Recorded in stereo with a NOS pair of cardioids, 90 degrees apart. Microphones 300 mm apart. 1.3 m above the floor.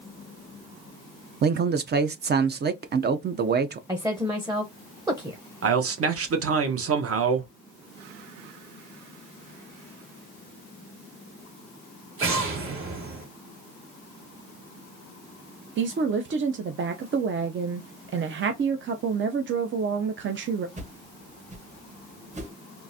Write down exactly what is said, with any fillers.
Lincoln displaced Sam Slick and opened the way to... I said to myself, look here. I'll snatch the time somehow. These were lifted into the back of the wagon, and a happier couple never drove along the country road.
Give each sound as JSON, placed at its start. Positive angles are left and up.
{"t": 1.4, "sound": "a man speaking", "azimuth_deg": -35, "distance_m": 0.6}
{"t": 3.9, "sound": "a woman speaking", "azimuth_deg": -10, "distance_m": 0.9}
{"t": 5.6, "sound": "a man speaking", "azimuth_deg": -50, "distance_m": 1.2}
{"t": 12.2, "sound": "an explosion", "azimuth_deg": -45, "distance_m": 2.0}
{"t": 15.8, "sound": "a woman speaking", "azimuth_deg": -40, "distance_m": 0.6}
{"t": 20.8, "sound": "a whoosh", "azimuth_deg": -25, "distance_m": 1.1}